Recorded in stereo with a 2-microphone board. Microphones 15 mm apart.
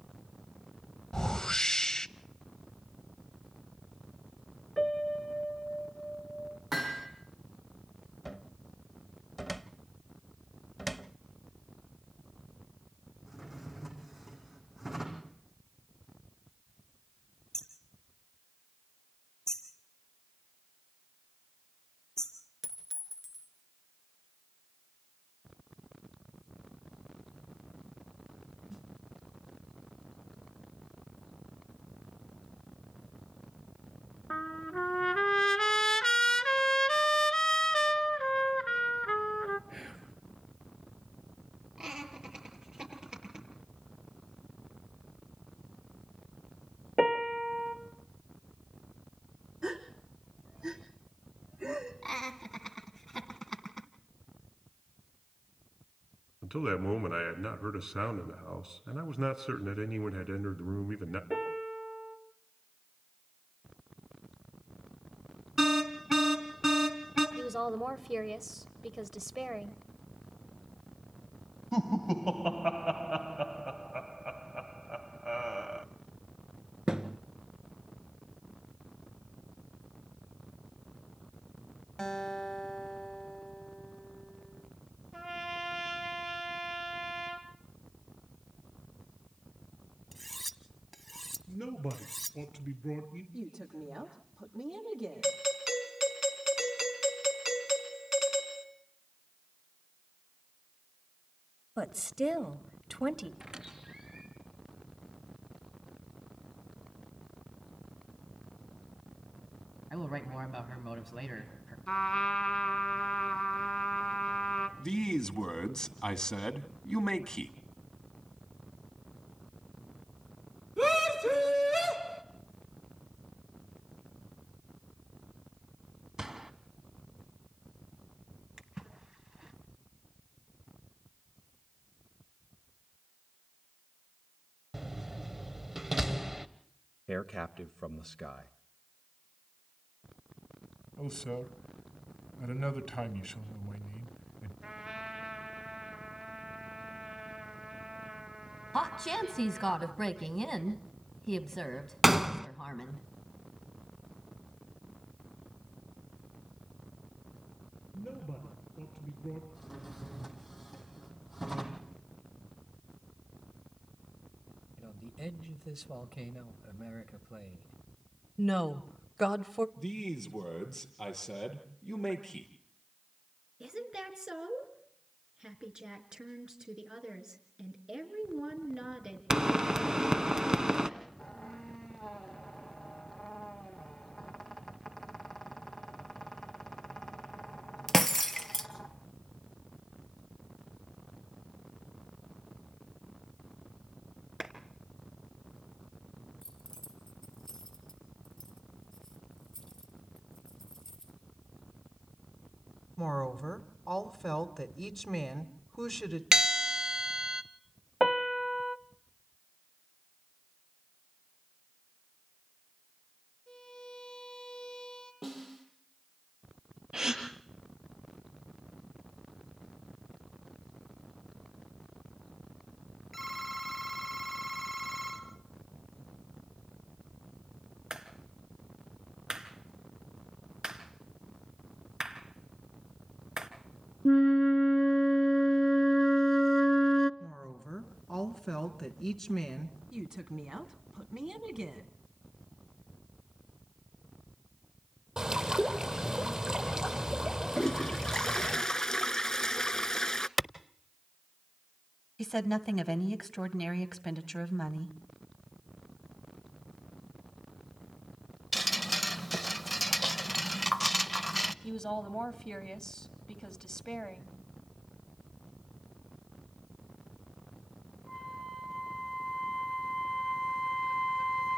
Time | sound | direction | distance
1.1 | a whoosh | 50° left (ahead or behind) | 0.5 m
4.8 | a piano | 35° left (ahead or behind) | 0.9 m
6.7 | hammering | 20° right (ahead or behind) | 8 m
8.2 | a cupboard door | 5° left (ahead or behind) | 0.6 m
13.3 | a drawer | 20° right (ahead or behind) | 6.5 m
17.5 | hammering | 40° left (ahead or behind) | 4.5 m
22.6 | a clink | 15° right (ahead or behind) | 3.5 m
28.7 | a snare drum | 40° right (ahead or behind) | 3 m
34.3 | a trumpet | 40° left (ahead or behind) | 1.0 m
39.7 | whispering | 45° right (ahead or behind) | 5 m
41.8 | laughter | 75° right (ahead or behind) | 7.5 m
47.0 | a piano | 30° right (ahead or behind) | 2.5 m
49.6 | a gasp | 60° right (ahead or behind) | 3 m
52.0 | laughter | 15° left (ahead or behind) | 2.5 m
56.4 | a man speaking | 45° right (ahead or behind) | 3 m
61.3 | a piano | 60° right (ahead or behind) | 4.5 m
65.6 | an alarm | 25° right (ahead or behind) | 4.5 m
67.4 | a woman speaking | 20° right (ahead or behind) | 0.9 m
71.7 | laughter | 30° right (ahead or behind) | 2 m
76.9 | a thud | 75° right (ahead or behind) | 1.7 m
82.0 | a guitar | 45° left (ahead or behind) | 1.6 m
85.1 | a trumpet | 25° right (ahead or behind) | 3.5 m
90.1 | cutlery clinking | centre (ahead or behind) | 1.4 m
91.5 | a man speaking | 35° right (ahead or behind) | 4 m
93.3 | a woman speaking | 70° right (ahead or behind) | 9.5 m
95.2 | a doorbell | 40° right (ahead or behind) | 4.5 m
101.8 | a woman speaking | 15° right (ahead or behind) | 1.3 m
103.4 | a squeak | 70° right (ahead or behind) | 6.5 m
109.9 | a man speaking | centre (ahead or behind) | 2.5 m
111.9 | a trumpet | 65° left (ahead or behind) | 2 m
114.8 | a man speaking | 50° left (ahead or behind) | 1.7 m
120.8 | a scream | 20° right (ahead or behind) | 3 m
126.2 | a gunshot | 50° right (ahead or behind) | 2.5 m
128.6 | a splash | 55° right (ahead or behind) | 2 m
134.7 | a door slam | 25° right (ahead or behind) | 0.9 m
137.1 | a man speaking | 20° left (ahead or behind) | 0.9 m
141.0 | a man speaking | 40° left (ahead or behind) | 1.6 m
144.6 | a trumpet | 60° right (ahead or behind) | 3.5 m
148.7 | a woman speaking | 20° left (ahead or behind) | 2.0 m
152.0 | a gunshot | 15° right (ahead or behind) | 0.6 m
157.9 | a man speaking | 5° left (ahead or behind) | 5 m
159.5 | a drawer | 25° right (ahead or behind) | 4.5 m
164.8 | a man speaking | 35° right (ahead or behind) | 1.6 m
168.4 | a woman speaking | 10° right (ahead or behind) | 1.1 m
169.8 | a man speaking | 10° left (ahead or behind) | 6 m
173.6 | a woman speaking | 65° right (ahead or behind) | 5 m
179.3 | a pop | 60° right (ahead or behind) | 1.7 m
181.2 | a squeak | 20° left (ahead or behind) | 5 m
187.9 | breaking glass | 10° left (ahead or behind) | 2.0 m
194.4 | a clap | 70° right (ahead or behind) | 3.5 m
196.4 | keys jangling | 25° left (ahead or behind) | 5 m
203.0 | a woman speaking | 10° left (ahead or behind) | 1.5 m
206.3 | a bell | 55° right (ahead or behind) | 0.8 m
208.0 | a piano | 15° right (ahead or behind) | 0.8 m
213.5 | a violin | 55° left (ahead or behind) | 3 m
215.2 | a snare drum | 25° right (ahead or behind) | 6.5 m
216.9 | a gasp | 75° right (ahead or behind) | 7 m
223.1 | a phone ringing | 5° right (ahead or behind) | 3.5 m
227.9 | a clap | 75° right (ahead or behind) | 2.5 m
234.1 | a flute | 30° left (ahead or behind) | 0.6 m
237.2 | a woman speaking | 15° left (ahead or behind) | 3.5 m
239.9 | a woman speaking | 65° right (ahead or behind) | 2.5 m
245.2 | a bird | 55° right (ahead or behind) | 6.5 m
247.6 | a toilet flushing | 40° left (ahead or behind) | 0.7 m
250.4 | a clap | 5° right (ahead or behind) | 0.7 m
252.2 | a woman speaking | 10° left (ahead or behind) | 2 m
258.5 | dripping | 10° left (ahead or behind) | 0.5 m
261.6 | a woman speaking | 40° left (ahead or behind) | 1.6 m
268.1 | a flute | 35° right (ahead or behind) | 5.5 m